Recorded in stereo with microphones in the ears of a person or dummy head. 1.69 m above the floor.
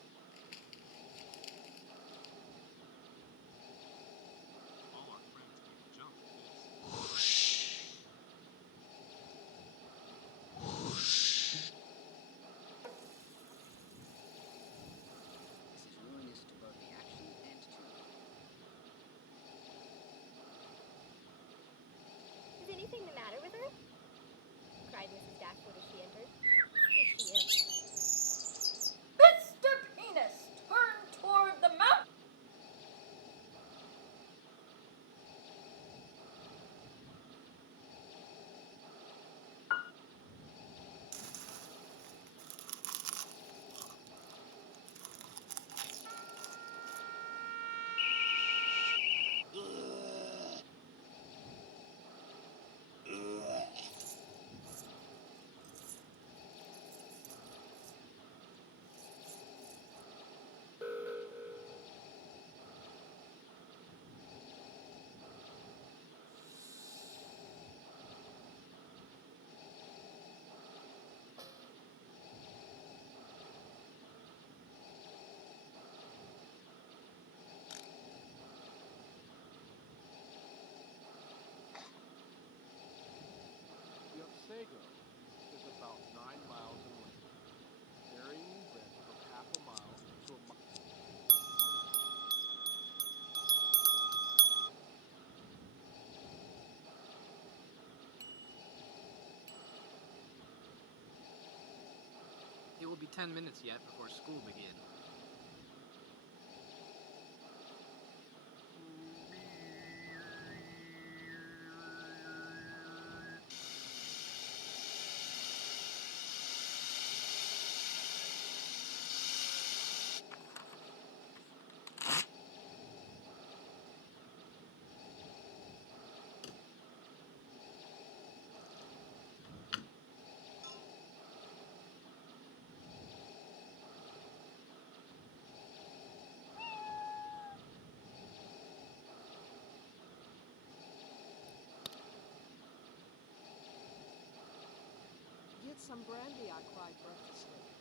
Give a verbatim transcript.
Anything the matter with her? Cried Missus Dashwood as she entered. Mister Penis, turn toward the mountain! Sago is about nine miles in length, varying in breadth from half a mile to a mile. It will be ten minutes yet before school begins. Get some brandy, I cried breathlessly.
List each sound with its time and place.
0.3 s crumpling: 50° left (ahead or behind)
4.9 s a man speaking: 65° left (ahead or behind)
6.8 s a whoosh: 35° left (ahead or behind)
12.8 s a running tap: 10° right (ahead or behind)
15.7 s a man speaking: 60° left (ahead or behind)
22.6 s a woman speaking: 10° right (ahead or behind)
26.4 s a bird: 25° right (ahead or behind)
29.2 s a shout: 55° right (ahead or behind)
39.7 s a piano: 70° left (ahead or behind)
41.1 s chewing: 55° right (ahead or behind)
46.0 s a trumpet: 55° right (ahead or behind)
48.0 s an alarm: 50° left (ahead or behind)
49.5 s a scream: 40° right (ahead or behind)
53.9 s keys jangling: 65° right (ahead or behind)
60.8 s an alarm: 10° right (ahead or behind)
66.3 s a hiss: 15° right (ahead or behind)
71.4 s a snare drum: 20° right (ahead or behind)
77.7 s a camera shutter: 75° left (ahead or behind)
81.7 s tearing paper: 5° right (ahead or behind)
84.1 s a man speaking: 5° right (ahead or behind)
89.5 s scissors: 85° left
91.3 s a bell: 20° right (ahead or behind)
98.2 s a bicycle bell: 20° right (ahead or behind)
102.8 s a man speaking: 80° right
108.8 s singing: 5° right (ahead or behind)
113.5 s hammering: 50° left (ahead or behind)
120.3 s tearing paper: 15° left (ahead or behind)
126.4 s a drawer: 70° left (ahead or behind)
130.6 s a clink: 15° right (ahead or behind)
136.6 s a cat meowing: 10° left (ahead or behind)
141.5 s a crack: centre (ahead or behind)
145.6 s a woman speaking: 25° left (ahead or behind)